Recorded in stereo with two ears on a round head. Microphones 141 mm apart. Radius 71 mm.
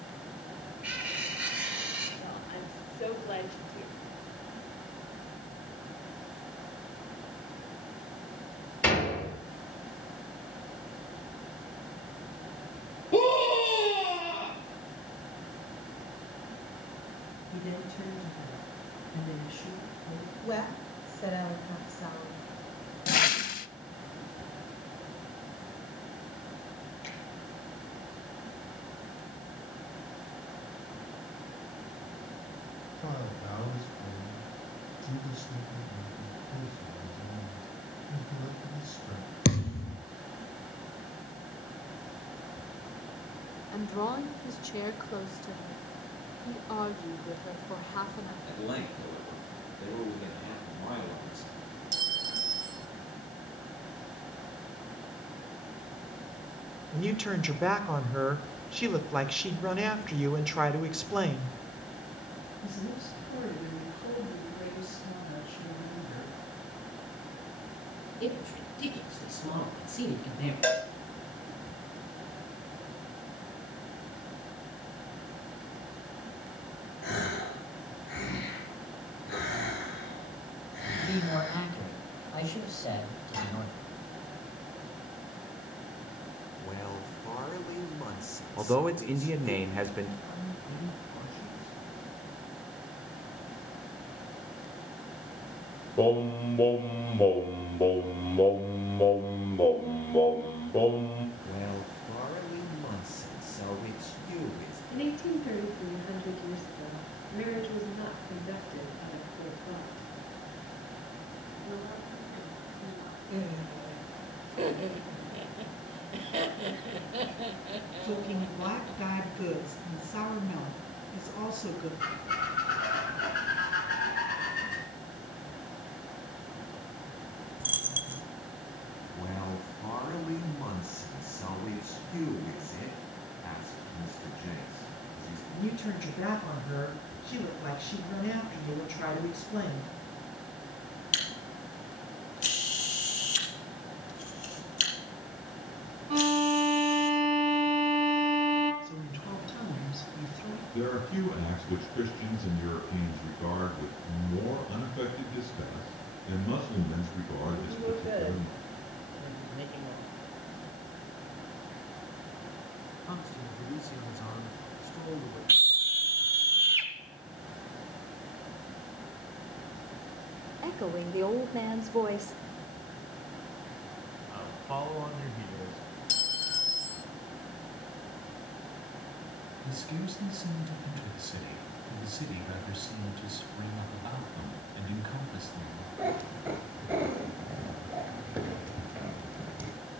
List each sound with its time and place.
0.8 s cutlery clinking: 10° right (ahead or behind), 4 m
2.2 s a woman speaking: 45° left (ahead or behind), 1.7 m
8.8 s a door slam: 10° left (ahead or behind), 5 m
13.1 s a scream: 40° left (ahead or behind), 7.5 m
17.5 s a woman speaking: 60° left (ahead or behind), 2.5 m
20.4 s a woman speaking: 25° left (ahead or behind), 1.8 m
23.1 s a whoosh: 60° left (ahead or behind), 0.5 m
27.0 s a finger snap: 40° left (ahead or behind), 8 m
33.0 s a man speaking: 30° left (ahead or behind), 2.0 m
39.5 s a thud: 65° left (ahead or behind), 2 m
43.7 s a woman speaking: 25° left (ahead or behind), 0.8 m
48.5 s a man speaking: 65° left (ahead or behind), 9 m
51.9 s a clink: 25° right (ahead or behind), 0.6 m
56.9 s a man speaking: 5° right (ahead or behind), 1.0 m
62.6 s a woman speaking: 65° left (ahead or behind), 2.5 m
68.2 s a man speaking: 50° left (ahead or behind), 6 m
70.6 s a cowbell: 10° left (ahead or behind), 1.3 m
77.0 s a gasp: 85° left, 3 m
81.0 s a man speaking: 25° left (ahead or behind), 2.5 m
83.3 s dishes clattering: 30° left (ahead or behind), 6 m
86.5 s a man speaking: 20° left (ahead or behind), 1.1 m
88.6 s a man speaking: 10° right (ahead or behind), 0.9 m
90.2 s a man speaking: 35° left (ahead or behind), 9.5 m
96.0 s singing: 15° left (ahead or behind), 1.4 m
101.4 s a man speaking: 50° left (ahead or behind), 1.4 m
104.9 s a woman speaking: 50° left (ahead or behind), 4 m
111.6 s a woman speaking: 45° right (ahead or behind), 3.5 m
113.3 s laughter: 40° right (ahead or behind), 1.4 m
118.0 s a woman speaking: 30° left (ahead or behind), 4.5 m
122.0 s a squeak: 70° left (ahead or behind), 2 m
127.6 s a dropped coin: 15° right (ahead or behind), 0.7 m
129.1 s a man speaking: 15° left (ahead or behind), 2.5 m
135.5 s a man speaking: 75° left (ahead or behind), 5 m
141.1 s a camera shutter: 55° left (ahead or behind), 4 m
146.1 s a violin: 40° right (ahead or behind), 1.4 m
148.8 s a woman speaking: 30° left (ahead or behind), 4.5 m
150.7 s a man speaking: 30° left (ahead or behind), 8.5 m
157.5 s a woman speaking: 40° right (ahead or behind), 1.7 m
163.1 s a man speaking: 20° left (ahead or behind), 3 m
165.5 s a scream: 15° right (ahead or behind), 1.8 m
170.6 s a woman speaking: 20° right (ahead or behind), 0.9 m
174.3 s a man speaking: 5° right (ahead or behind), 2.5 m
176.1 s a clink: 50° left (ahead or behind), 1.3 m
179.6 s a man speaking: 35° right (ahead or behind), 3 m
186.0 s a cat meowing: 10° right (ahead or behind), 2.0 m